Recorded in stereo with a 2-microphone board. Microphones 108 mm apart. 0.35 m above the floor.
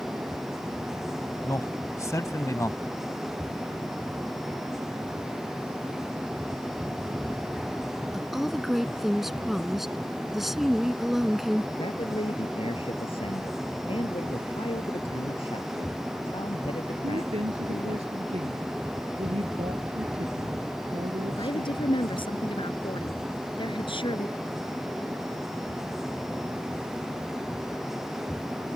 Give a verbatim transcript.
No, certainly not. Of all the great things promised, the scenery alone came. Rapidly, the airship ascended, and with the fire to the cold ship, Tom headed the region to the Western Cape. I did remember something about Boyd. That had surely.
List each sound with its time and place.
1.4 s a man speaking: 30° left (ahead or behind)
8.1 s a woman speaking: centre (ahead or behind)
11.8 s a man speaking: 65° left (ahead or behind)
17.0 s a woman speaking: 80° right
21.4 s a woman speaking: 55° left (ahead or behind)